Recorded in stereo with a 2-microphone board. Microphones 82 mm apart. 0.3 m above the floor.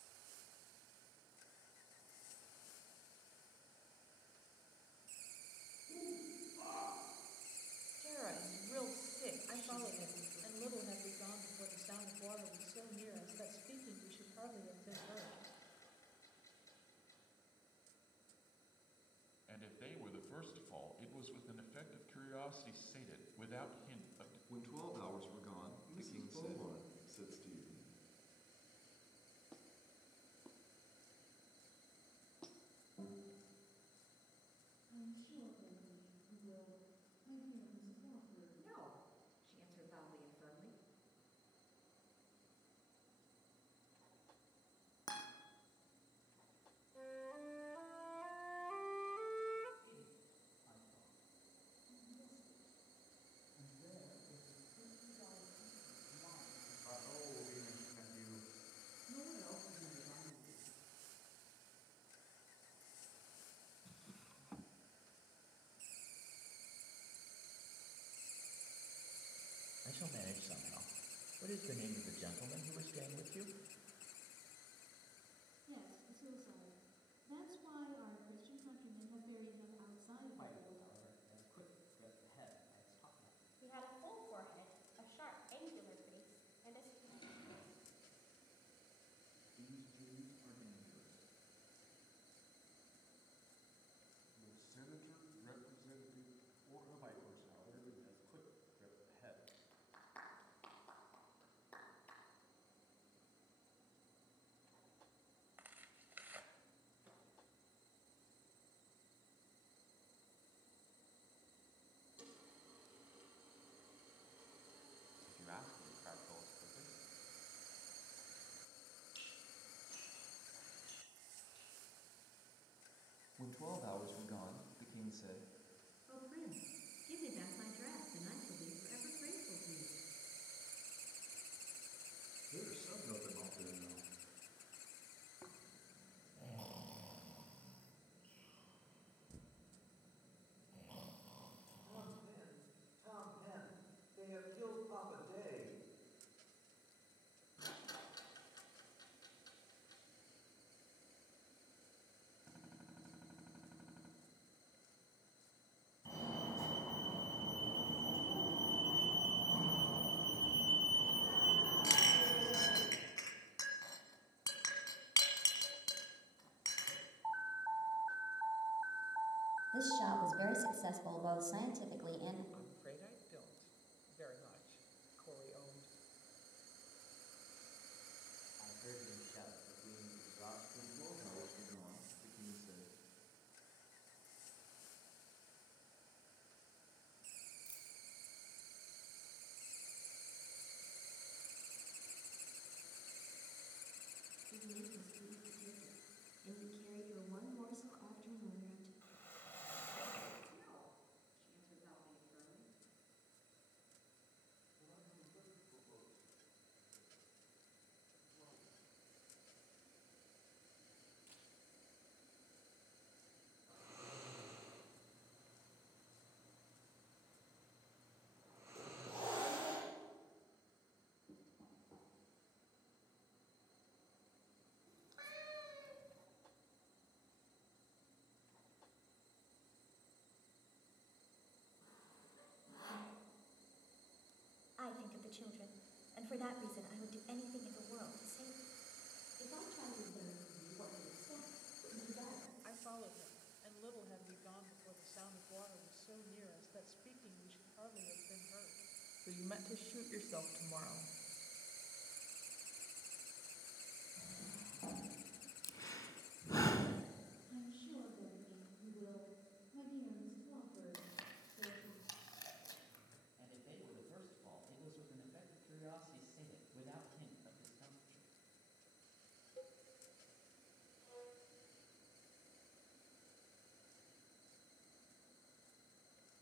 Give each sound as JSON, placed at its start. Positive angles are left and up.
{"t": 5.9, "sound": "a shout", "side_deg": 80, "distance_m": 8.0}
{"t": 8.0, "sound": "a woman speaking", "side_deg": 0, "distance_m": 1.5}
{"t": 9.5, "sound": "a woman speaking", "side_deg": 0, "distance_m": 1.2}
{"t": 14.9, "sound": "a rattle", "side_deg": 40, "distance_m": 6.0}
{"t": 19.5, "sound": "a man speaking", "side_deg": 20, "distance_m": 1.5}
{"t": 24.5, "sound": "a man speaking", "side_deg": 10, "distance_m": 2.5}
{"t": 25.9, "sound": "a man speaking", "side_deg": 0, "distance_m": 3.5}
{"t": 29.5, "sound": "a squeak", "side_deg": 5, "distance_m": 1.6}
{"t": 33.0, "sound": "a guitar", "side_deg": 65, "distance_m": 7.0}
{"t": 34.9, "sound": "a woman speaking", "side_deg": 50, "distance_m": 6.0}
{"t": 38.6, "sound": "a woman speaking", "side_deg": 0, "distance_m": 4.0}
{"t": 45.1, "sound": "a guitar", "side_deg": 60, "distance_m": 3.0}
{"t": 47.0, "sound": "a flute", "side_deg": 0, "distance_m": 0.7}
{"t": 49.8, "sound": "a man speaking", "side_deg": 45, "distance_m": 2.0}
{"t": 56.8, "sound": "a man speaking", "side_deg": 40, "distance_m": 3.0}
{"t": 59.1, "sound": "a woman speaking", "side_deg": 40, "distance_m": 2.5}
{"t": 63.9, "sound": "a drawer", "side_deg": 0, "distance_m": 0.6}
{"t": 69.8, "sound": "a man speaking", "side_deg": -25, "distance_m": 1.0}
{"t": 75.7, "sound": "a woman speaking", "side_deg": -65, "distance_m": 3.0}
{"t": 80.4, "sound": "a man speaking", "side_deg": 55, "distance_m": 2.5}
{"t": 83.6, "sound": "a woman speaking", "side_deg": 40, "distance_m": 1.9}
{"t": 87.0, "sound": "a drawer", "side_deg": 80, "distance_m": 3.0}
{"t": 89.5, "sound": "a man speaking", "side_deg": -40, "distance_m": 4.5}
{"t": 94.3, "sound": "a man speaking", "side_deg": 45, "distance_m": 2.0}
{"t": 97.0, "sound": "a man speaking", "side_deg": -30, "distance_m": 2.5}
{"t": 99.5, "sound": "a clap", "side_deg": 20, "distance_m": 5.0}
{"t": 105.6, "sound": "tearing paper", "side_deg": -25, "distance_m": 1.2}
{"t": 107.0, "sound": "a microwave", "side_deg": -20, "distance_m": 4.0}
{"t": 112.2, "sound": "a dropped coin", "side_deg": -20, "distance_m": 5.0}
{"t": 115.3, "sound": "a man speaking", "side_deg": -20, "distance_m": 2.0}
{"t": 119.2, "sound": "dishes clattering", "side_deg": 75, "distance_m": 6.5}
{"t": 123.4, "sound": "a man speaking", "side_deg": 50, "distance_m": 1.4}
{"t": 126.1, "sound": "a woman speaking", "side_deg": -15, "distance_m": 4.0}
{"t": 132.5, "sound": "a man speaking", "side_deg": 10, "distance_m": 3.0}
{"t": 135.4, "sound": "snoring", "side_deg": 20, "distance_m": 1.2}
{"t": 141.8, "sound": "a man speaking", "side_deg": -35, "distance_m": 7.0}
{"t": 147.6, "sound": "a rattle", "side_deg": 55, "distance_m": 1.8}
{"t": 152.5, "sound": "a gunshot", "side_deg": -15, "distance_m": 2.0}
{"t": 156.1, "sound": "a fire alarm", "side_deg": 40, "distance_m": 3.5}
{"t": 161.8, "sound": "a clink", "side_deg": 50, "distance_m": 1.9}
{"t": 167.2, "sound": "an alarm", "side_deg": -15, "distance_m": 1.4}
{"t": 169.7, "sound": "a woman speaking", "side_deg": -55, "distance_m": 1.7}
{"t": 172.5, "sound": "a woman speaking", "side_deg": 20, "distance_m": 1.0}
{"t": 178.6, "sound": "a man speaking", "side_deg": 40, "distance_m": 2.5}
{"t": 180.7, "sound": "a man speaking", "side_deg": -35, "distance_m": 3.5}
{"t": 187.7, "sound": "a dropped coin", "side_deg": 65, "distance_m": 3.5}
{"t": 194.5, "sound": "a woman speaking", "side_deg": 0, "distance_m": 2.5}
{"t": 199.0, "sound": "a whoosh", "side_deg": 25, "distance_m": 1.8}
{"t": 200.5, "sound": "a woman speaking", "side_deg": 10, "distance_m": 4.0}
{"t": 204.8, "sound": "a man speaking", "side_deg": 80, "distance_m": 8.5}
{"t": 211.3, "sound": "a camera shutter", "side_deg": -25, "distance_m": 5.5}
{"t": 213.7, "sound": "snoring", "side_deg": -35, "distance_m": 5.0}
{"t": 218.8, "sound": "a hiss", "side_deg": 80, "distance_m": 8.0}
{"t": 221.3, "sound": "knocking", "side_deg": 25, "distance_m": 4.0}
{"t": 224.9, "sound": "a cat meowing", "side_deg": -55, "distance_m": 1.7}
{"t": 231.8, "sound": "sawing", "side_deg": 55, "distance_m": 2.0}
{"t": 234.8, "sound": "a woman speaking", "side_deg": -5, "distance_m": 1.5}
{"t": 239.4, "sound": "a woman speaking", "side_deg": 75, "distance_m": 7.0}
{"t": 242.6, "sound": "a woman speaking", "side_deg": 5, "distance_m": 1.1}
{"t": 249.3, "sound": "a woman speaking", "side_deg": -5, "distance_m": 0.9}
{"t": 254.2, "sound": "a drawer", "side_deg": 75, "distance_m": 8.5}
{"t": 255.6, "sound": "breathing", "side_deg": 45, "distance_m": 0.8}
{"t": 257.5, "sound": "a woman speaking", "side_deg": 70, "distance_m": 8.0}
{"t": 260.9, "sound": "chewing", "side_deg": 50, "distance_m": 2.0}
{"t": 263.4, "sound": "a man speaking", "side_deg": -40, "distance_m": 1.8}
{"t": 269.6, "sound": "a cowbell", "side_deg": 80, "distance_m": 1.8}
{"t": 271.0, "sound": "a violin", "side_deg": 75, "distance_m": 9.5}